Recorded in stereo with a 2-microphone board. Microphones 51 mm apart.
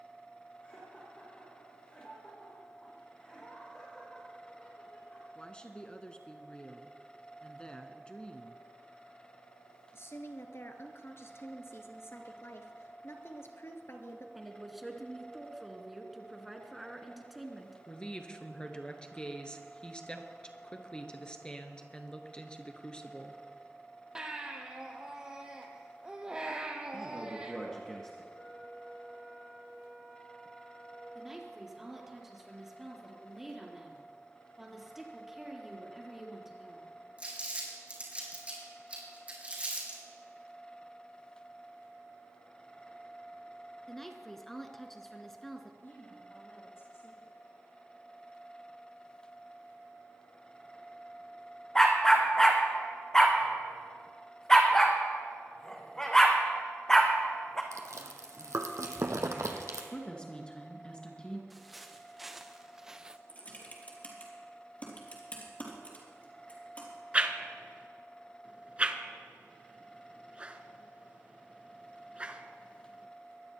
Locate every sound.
0.6 s laughter: 30° left (ahead or behind), 7 m; by 5.2 s centre (ahead or behind), 9 m
5.3 s a woman speaking: 20° left (ahead or behind), 1.1 m
9.9 s a woman speaking: 55° left (ahead or behind), 1.6 m
14.3 s a woman speaking: centre (ahead or behind), 1.4 m
17.9 s a woman speaking: 20° left (ahead or behind), 1.6 m
24.1 s a baby crying: 15° right (ahead or behind), 2.5 m
26.9 s a man speaking: 10° left (ahead or behind), 2.5 m
28.3 s a flute: 20° left (ahead or behind), 7 m
31.1 s a woman speaking: 5° right (ahead or behind), 3.5 m
37.2 s crumpling: 25° right (ahead or behind), 5 m
43.9 s a woman speaking: 5° left (ahead or behind), 1.3 m
45.8 s a woman speaking: 50° left (ahead or behind), 5 m
51.8 s a dog barking: 10° left (ahead or behind), 2.5 m
57.7 s chewing: 75° right (ahead or behind), 1.9 m
59.9 s a woman speaking: 20° left (ahead or behind), 2.0 m
61.5 s footsteps: centre (ahead or behind), 2.5 m; by 63.2 s 20° right (ahead or behind), 0.6 m
63.3 s typing on a keyboard: 30° left (ahead or behind), 3.5 m
67.1 s a whoosh: 25° right (ahead or behind), 1.0 m